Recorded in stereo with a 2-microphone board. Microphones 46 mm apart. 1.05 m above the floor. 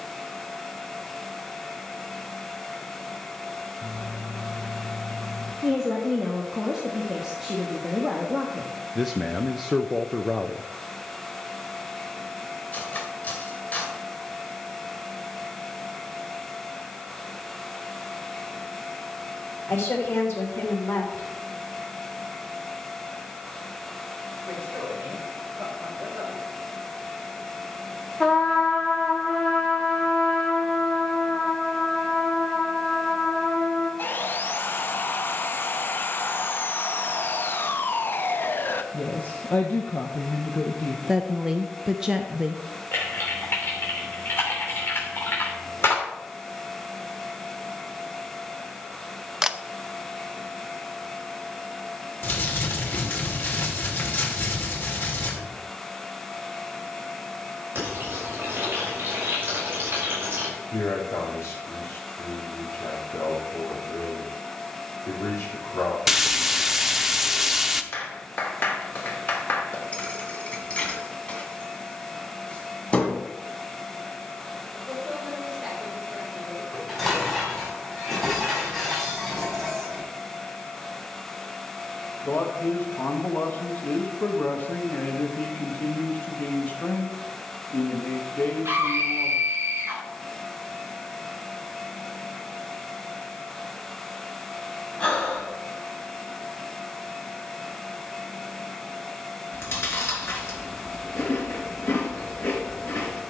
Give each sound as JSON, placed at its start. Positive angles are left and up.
{"t": 3.8, "sound": "a microwave", "side_deg": 0, "distance_m": 5.5}
{"t": 5.6, "sound": "a woman speaking", "side_deg": -10, "distance_m": 1.5}
{"t": 8.9, "sound": "a man speaking", "side_deg": 0, "distance_m": 0.6}
{"t": 12.7, "sound": "cutlery clinking", "side_deg": 40, "distance_m": 2.5}
{"t": 19.7, "sound": "a woman speaking", "side_deg": 65, "distance_m": 3.0}
{"t": 24.5, "sound": "a man speaking", "side_deg": -40, "distance_m": 4.5}
{"t": 28.2, "sound": "a trumpet", "side_deg": 15, "distance_m": 2.5}
{"t": 34.0, "sound": "sawing", "side_deg": 50, "distance_m": 0.6}
{"t": 38.9, "sound": "a woman speaking", "side_deg": 45, "distance_m": 0.9}
{"t": 41.1, "sound": "a woman speaking", "side_deg": -15, "distance_m": 0.7}
{"t": 42.9, "sound": "typing on a keyboard", "side_deg": 55, "distance_m": 3.0}
{"t": 49.4, "sound": "a camera shutter", "side_deg": -10, "distance_m": 0.5}
{"t": 52.2, "sound": "crumpling", "side_deg": 50, "distance_m": 2.5}
{"t": 57.8, "sound": "frying", "side_deg": -50, "distance_m": 5.5}
{"t": 60.7, "sound": "a man speaking", "side_deg": 80, "distance_m": 2.5}
{"t": 66.1, "sound": "frying", "side_deg": -10, "distance_m": 0.7}
{"t": 67.9, "sound": "a clap", "side_deg": 50, "distance_m": 2.5}
{"t": 69.9, "sound": "a thud", "side_deg": 25, "distance_m": 2.0}
{"t": 74.7, "sound": "a woman speaking", "side_deg": -10, "distance_m": 4.0}
{"t": 76.7, "sound": "dishes clattering", "side_deg": 5, "distance_m": 5.5}
{"t": 82.2, "sound": "a man speaking", "side_deg": 45, "distance_m": 1.6}
{"t": 88.7, "sound": "a scream", "side_deg": -60, "distance_m": 3.5}
{"t": 95.0, "sound": "breathing", "side_deg": 25, "distance_m": 4.0}
{"t": 99.5, "sound": "chewing", "side_deg": 55, "distance_m": 3.0}